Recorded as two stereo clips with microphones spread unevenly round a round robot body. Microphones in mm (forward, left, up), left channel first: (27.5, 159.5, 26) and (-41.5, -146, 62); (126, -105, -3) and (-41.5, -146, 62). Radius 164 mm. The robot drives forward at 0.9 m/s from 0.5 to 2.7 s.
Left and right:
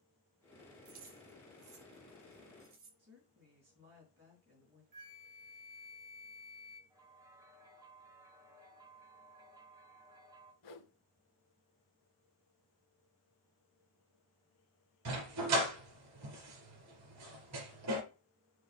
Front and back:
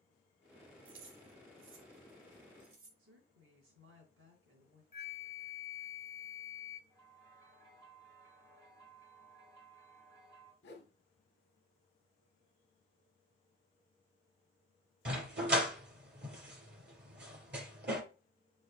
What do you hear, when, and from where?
0.8 s keys jangling: 150° right, 1.8 m; by 2.9 s 165° right, 3.5 m
3.0 s a woman speaking: 165° right, 2.5 m
4.9 s a flute: 100° right, 1.3 m
6.9 s a bell: 175° left, 1.5 m
10.6 s a whoosh: 50° left, 1.5 m
15.1 s a dog barking: 145° right, 3 m